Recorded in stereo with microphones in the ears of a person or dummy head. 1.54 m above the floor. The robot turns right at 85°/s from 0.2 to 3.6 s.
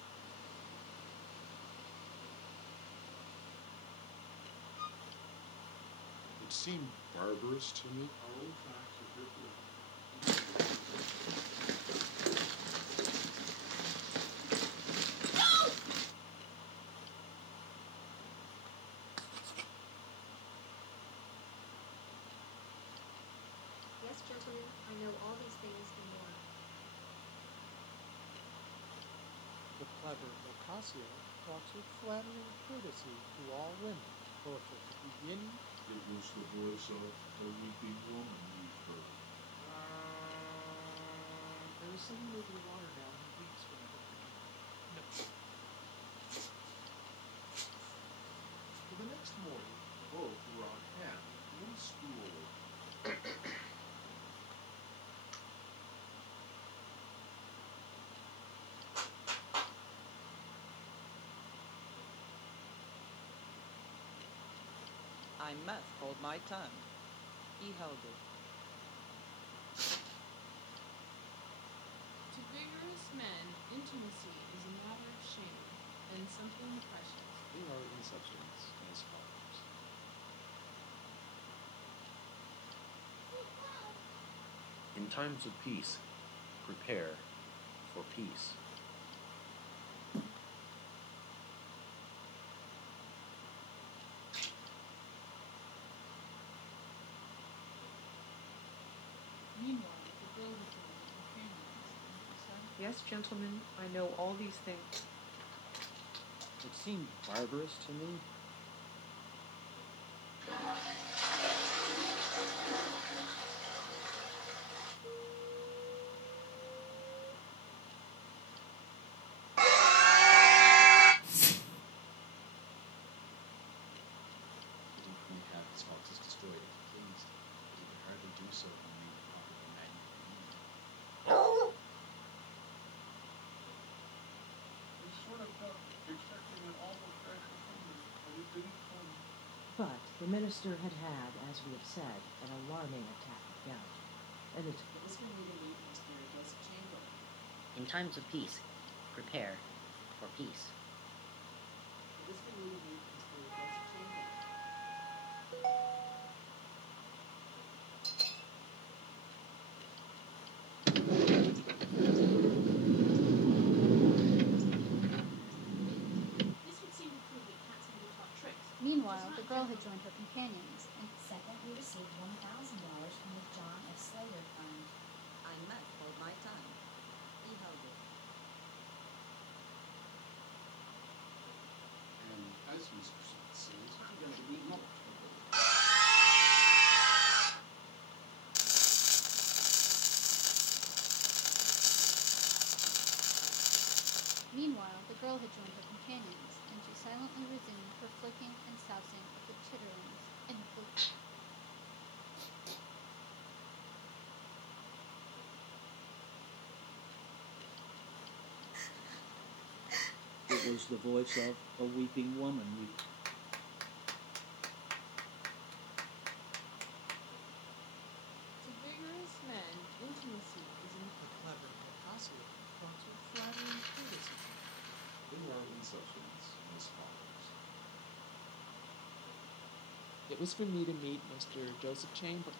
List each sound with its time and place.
4.8 s a violin: 40° left (ahead or behind), 1.8 m
6.4 s a man speaking: 65° left (ahead or behind), 1.0 m
8.2 s a man speaking: 15° left (ahead or behind), 3.5 m
10.2 s a rattle: 65° right (ahead or behind), 1.0 m
15.3 s a shout: 75° right (ahead or behind), 2.5 m
19.2 s writing: 60° right (ahead or behind), 0.8 m
24.0 s a woman speaking: 65° left (ahead or behind), 1.1 m
29.8 s a man speaking: 25° right (ahead or behind), 0.7 m
35.9 s a man speaking: 80° right, 2 m
39.6 s a trumpet: 20° left (ahead or behind), 2.5 m
41.8 s a woman speaking: 5° right (ahead or behind), 1.6 m
45.1 s chopping: 45° right (ahead or behind), 4 m
48.9 s a man speaking: 15° right (ahead or behind), 2.5 m
53.0 s throat clearing: 5° right (ahead or behind), 1.5 m
59.0 s a clap: 30° right (ahead or behind), 4 m
65.4 s a woman speaking: 5° right (ahead or behind), 0.6 m
69.8 s tearing paper: 80° right, 1.8 m
72.3 s a woman speaking: 70° right (ahead or behind), 1.4 m
77.5 s a man speaking: 45° left (ahead or behind), 1.1 m
83.2 s a child speaking: 40° right (ahead or behind), 2 m
85.0 s a man speaking: 15° left (ahead or behind), 0.8 m
90.1 s a thud: 15° right (ahead or behind), 3 m
94.3 s a splash: 75° right (ahead or behind), 3 m
99.5 s a woman speaking: 60° left (ahead or behind), 0.8 m
102.8 s a woman speaking: 20° left (ahead or behind), 1.3 m
104.9 s crumpling: 10° right (ahead or behind), 4.5 m
106.6 s a man speaking: 10° right (ahead or behind), 0.6 m
110.4 s a toilet flushing: 10° right (ahead or behind), 2.5 m
115.0 s an alarm: 45° right (ahead or behind), 4.5 m
119.6 s a scream: 55° right (ahead or behind), 0.8 m
121.2 s a whoosh: 15° left (ahead or behind), 0.6 m
125.0 s a man speaking: 65° right (ahead or behind), 2.5 m
131.2 s a dog barking: 70° right (ahead or behind), 3.5 m
135.0 s a man speaking: 5° left (ahead or behind), 5 m
139.7 s a woman speaking: 25° left (ahead or behind), 0.9 m
144.9 s a woman speaking: 75° right (ahead or behind), 3 m
147.8 s a man speaking: 5° right (ahead or behind), 0.9 m
152.2 s a woman speaking: 45° right (ahead or behind), 3.5 m
153.5 s a flute: 5° left (ahead or behind), 1.6 m
155.5 s a ringtone: 70° right (ahead or behind), 1.1 m
158.0 s a bell: 30° right (ahead or behind), 1.0 m
160.9 s a sliding door: 45° right (ahead or behind), 0.6 m
166.6 s a woman speaking: 10° right (ahead or behind), 4 m
168.8 s a woman speaking: 20° right (ahead or behind), 0.7 m
171.2 s a woman speaking: 40° right (ahead or behind), 5.5 m
175.4 s a woman speaking: 65° right (ahead or behind), 0.7 m
182.2 s a man speaking: 55° right (ahead or behind), 3.5 m
184.0 s a man speaking: 50° right (ahead or behind), 2.5 m
185.5 s a scream: 65° right (ahead or behind), 2 m
188.6 s frying: 80° left, 1.2 m
194.5 s a woman speaking: 50° right (ahead or behind), 0.8 m
201.0 s dishes clattering: 15° right (ahead or behind), 3.5 m
202.4 s writing: 40° right (ahead or behind), 4.5 m
208.7 s crying: 55° right (ahead or behind), 1.3 m
210.5 s a man speaking: 35° right (ahead or behind), 0.7 m
213.0 s a clap: 55° right (ahead or behind), 1.2 m
218.6 s a woman speaking: 15° left (ahead or behind), 0.9 m
221.2 s a man speaking: 75° right (ahead or behind), 0.9 m
223.3 s a dropped coin: 10° right (ahead or behind), 2.5 m
225.3 s a man speaking: 50° right (ahead or behind), 1.8 m
230.3 s a woman speaking: 30° left (ahead or behind), 0.6 m